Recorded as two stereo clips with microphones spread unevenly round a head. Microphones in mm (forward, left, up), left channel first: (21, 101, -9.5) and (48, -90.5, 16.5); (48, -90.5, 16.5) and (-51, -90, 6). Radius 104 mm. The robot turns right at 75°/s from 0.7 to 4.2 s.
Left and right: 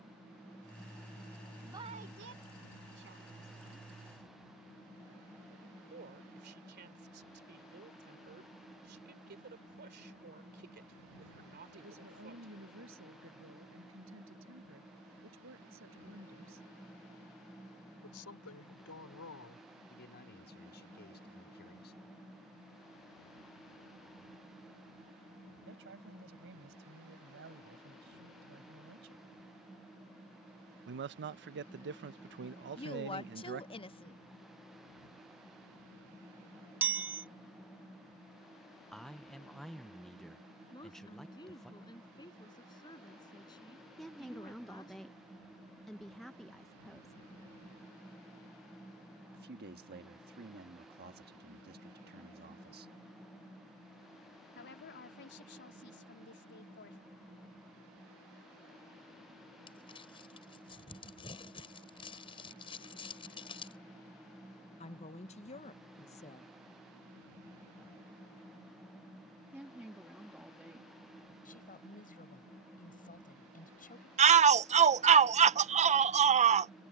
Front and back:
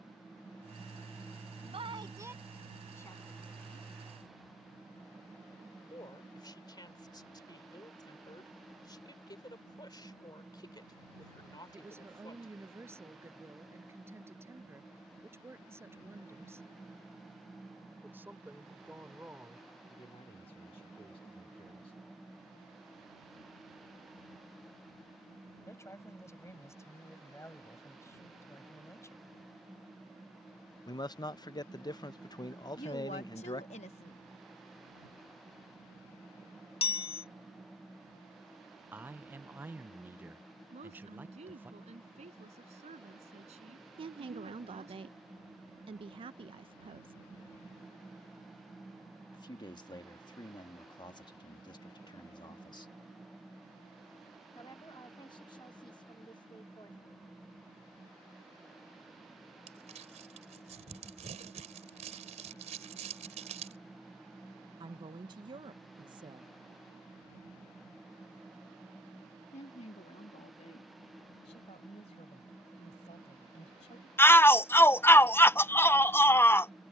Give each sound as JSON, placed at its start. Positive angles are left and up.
{"t": 1.6, "sound": "a woman speaking", "azimuth_deg": -165}
{"t": 5.9, "sound": "a woman speaking", "azimuth_deg": -45}
{"t": 11.7, "sound": "a woman speaking", "azimuth_deg": -115}
{"t": 18.0, "sound": "a woman speaking", "azimuth_deg": 100}
{"t": 19.9, "sound": "a man speaking", "azimuth_deg": 65}
{"t": 25.6, "sound": "a man speaking", "azimuth_deg": -60}
{"t": 30.9, "sound": "a man speaking", "azimuth_deg": -50}
{"t": 32.8, "sound": "a woman speaking", "azimuth_deg": 35}
{"t": 36.8, "sound": "a chime", "azimuth_deg": -5}
{"t": 38.9, "sound": "a man speaking", "azimuth_deg": 165}
{"t": 40.7, "sound": "a woman speaking", "azimuth_deg": 170}
{"t": 44.0, "sound": "a woman speaking", "azimuth_deg": -175}
{"t": 49.3, "sound": "a man speaking", "azimuth_deg": -45}
{"t": 54.5, "sound": "a woman speaking", "azimuth_deg": 70}
{"t": 59.7, "sound": "crumpling", "azimuth_deg": 165}
{"t": 64.8, "sound": "a woman speaking", "azimuth_deg": 145}
{"t": 69.5, "sound": "a woman speaking", "azimuth_deg": 0}
{"t": 71.5, "sound": "a woman speaking", "azimuth_deg": 50}
{"t": 74.2, "sound": "a shout", "azimuth_deg": -55}